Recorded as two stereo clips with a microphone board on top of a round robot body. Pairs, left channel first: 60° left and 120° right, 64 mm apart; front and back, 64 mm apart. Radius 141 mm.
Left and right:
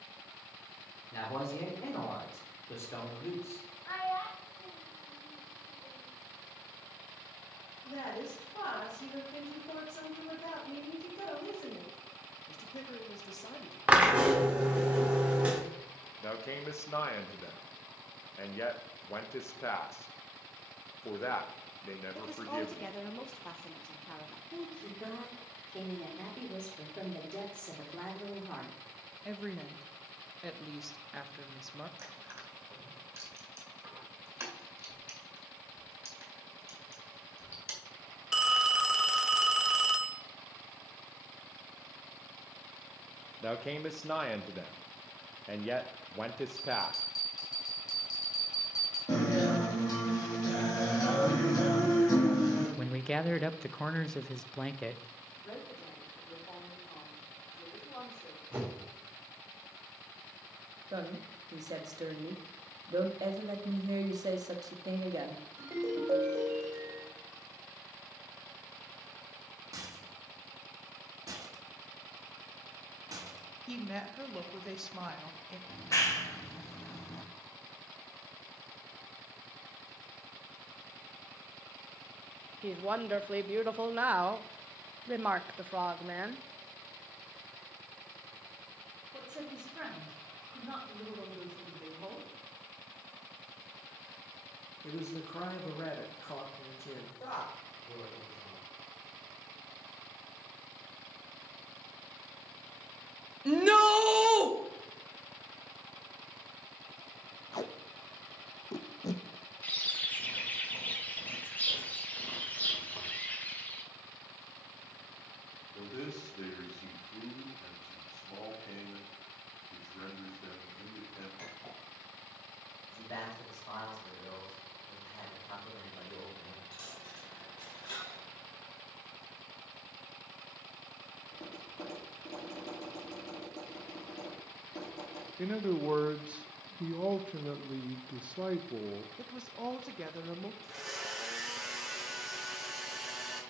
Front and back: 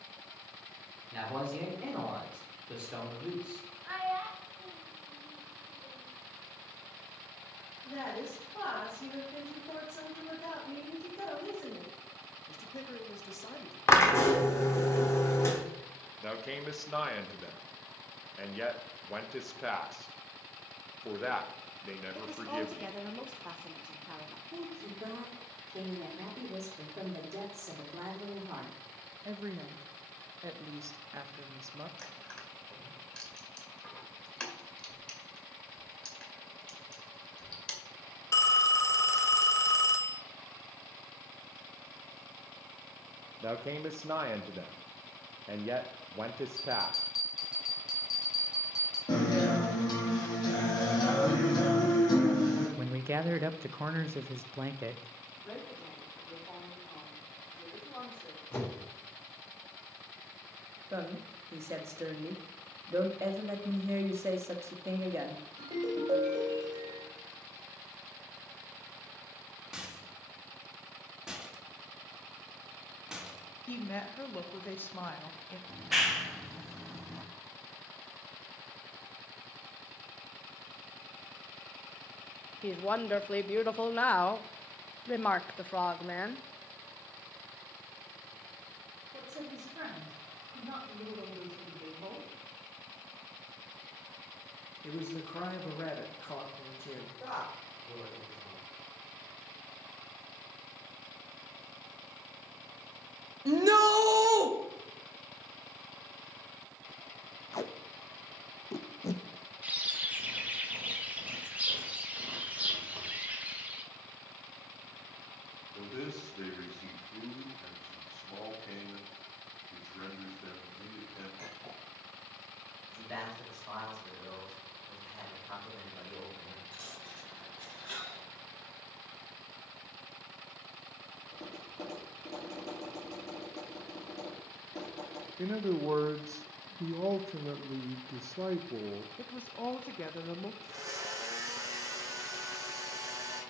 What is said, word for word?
Lavoisier analyzed the stone roots. That is class. You have been to Fort Sumter without meaning to go, isn't it? Mister Pickering has decided to. Now came Miss Nye unto them, and yet went his past. For that they never forgive you. It was altogether a most fascinating paragraph. Thank you, God, came in a happy whisper from the depths of a glad little heart. Every night, at least after Miss Muck. Thou camest nigh unto them, and yet wentest past. When we gathered up the corners of his blanket, wrote again the following poem. Son, he said sternly, don't ever let me hear you say such a thing again. He met her look with a smile. And he's wonderfully beautiful now, remarked the frogman. What said his friend? Could not the little one go through the big hole? It was the cry of a rabbit caught in a tin. Stop! roared his mother. No! For this they receive food and some small payment, which renders them independent. As he passed with the smiles of the girls, both had were complimented by the old men. In other words, he alternately disciple. It was altogether a most...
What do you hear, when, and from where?
1.1 s a man speaking: 105° left, 2.5 m
3.9 s a child speaking: 110° left, 1.7 m
7.8 s a woman speaking: 50° left, 4 m
12.5 s a man speaking: 35° left, 1.3 m
13.9 s a drill: 50° right, 0.9 m
16.2 s a man speaking: 95° left, 1.1 m
22.1 s a woman speaking: 125° left, 1.0 m
24.5 s a woman speaking: 135° left, 2 m
29.2 s a woman speaking: 155° left, 0.8 m
32.0 s crushing: 75° right, 2 m
38.3 s a phone ringing: 40° right, 0.8 m
43.4 s a man speaking: 150° left, 0.5 m
46.6 s a bell: 35° left, 2.5 m
49.1 s a guitar: 20° left, 1.8 m
52.8 s a man speaking: 140° left, 0.6 m
55.4 s a woman speaking: 70° left, 3 m
58.5 s a whoosh: 55° right, 1.9 m
60.9 s a woman speaking: 135° right, 1.4 m
65.6 s a ringtone: 170° right, 2.5 m
69.7 s a rattle: 100° right, 1.4 m
73.7 s a woman speaking: 40° right, 1.1 m
75.7 s a clap: 95° left, 1.5 m
82.6 s a woman speaking: 60° right, 0.5 m
89.1 s a woman speaking: 160° left, 2.5 m
94.8 s a man speaking: 35° left, 1.2 m
97.2 s a man speaking: 85° left, 4.5 m
103.5 s a shout: 165° left, 1.0 m
107.5 s tape being pulled: 35° left, 0.5 m
109.6 s a bird: 115° left, 1.1 m
115.7 s a man speaking: 35° left, 2.5 m
121.4 s a clink: 120° left, 3 m
122.9 s a man speaking: 85° left, 4 m
126.7 s a dropped coin: 70° left, 3.5 m
131.3 s tapping: 35° left, 4 m
135.4 s a man speaking: 170° left, 0.7 m
139.2 s a woman speaking: 50° right, 0.7 m
140.6 s a blender: 155° left, 1.7 m